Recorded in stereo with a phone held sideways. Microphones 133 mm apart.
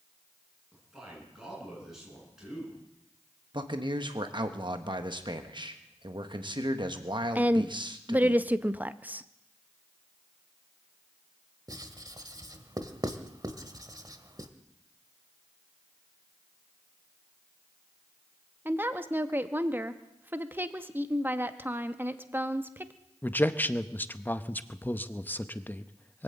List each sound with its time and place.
0.7 s a man speaking: 5° right (ahead or behind), 10 m
3.5 s a man speaking: 40° right (ahead or behind), 1.1 m
7.3 s a woman speaking: 15° right (ahead or behind), 0.5 m
11.7 s writing: 30° right (ahead or behind), 1.1 m
18.6 s a woman speaking: 15° right (ahead or behind), 0.8 m
23.2 s a man speaking: 15° left (ahead or behind), 0.7 m